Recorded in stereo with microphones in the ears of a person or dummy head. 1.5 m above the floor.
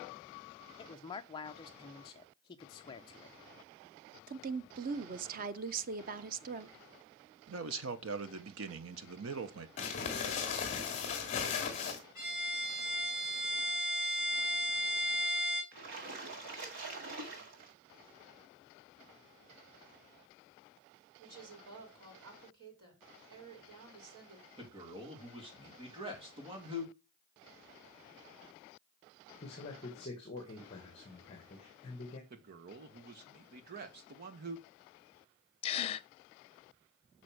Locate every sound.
0.8 s a woman speaking: 20° left (ahead or behind), 0.8 m
4.3 s a woman speaking: 50° right (ahead or behind), 1.1 m
7.5 s a man speaking: 80° right, 1.5 m
9.8 s crumpling: 30° left (ahead or behind), 1.9 m
12.2 s a violin: 15° right (ahead or behind), 6.5 m
15.7 s a splash: 50° right (ahead or behind), 1.7 m
21.2 s a woman speaking: 90° right, 6 m
24.6 s a man speaking: 25° right (ahead or behind), 3 m
29.4 s a man speaking: 25° left (ahead or behind), 2.0 m
32.3 s a man speaking: 50° right (ahead or behind), 1.5 m
35.6 s a gasp: 35° left (ahead or behind), 0.6 m